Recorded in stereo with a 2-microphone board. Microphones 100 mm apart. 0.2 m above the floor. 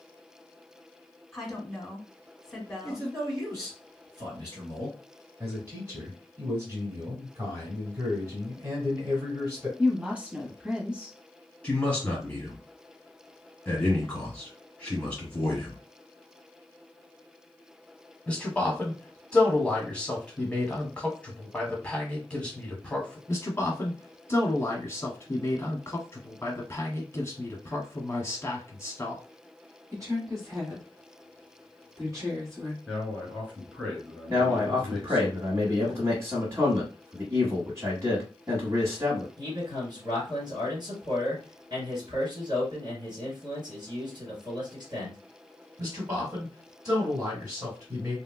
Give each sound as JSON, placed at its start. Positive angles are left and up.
{"t": 1.3, "sound": "a woman speaking", "side_deg": 0, "distance_m": 1.2}
{"t": 2.8, "sound": "a man speaking", "side_deg": -45, "distance_m": 2.5}
{"t": 5.4, "sound": "a man speaking", "side_deg": -20, "distance_m": 1.8}
{"t": 9.8, "sound": "a woman speaking", "side_deg": -10, "distance_m": 1.2}
{"t": 11.6, "sound": "a man speaking", "side_deg": 10, "distance_m": 1.8}
{"t": 18.3, "sound": "a man speaking", "side_deg": 10, "distance_m": 1.2}
{"t": 23.3, "sound": "a man speaking", "side_deg": 25, "distance_m": 1.2}
{"t": 29.9, "sound": "a woman speaking", "side_deg": -35, "distance_m": 1.6}
{"t": 32.9, "sound": "a man speaking", "side_deg": -15, "distance_m": 2.0}
{"t": 34.3, "sound": "a man speaking", "side_deg": -30, "distance_m": 1.1}
{"t": 39.4, "sound": "a man speaking", "side_deg": -45, "distance_m": 2.0}
{"t": 45.8, "sound": "a man speaking", "side_deg": -30, "distance_m": 1.7}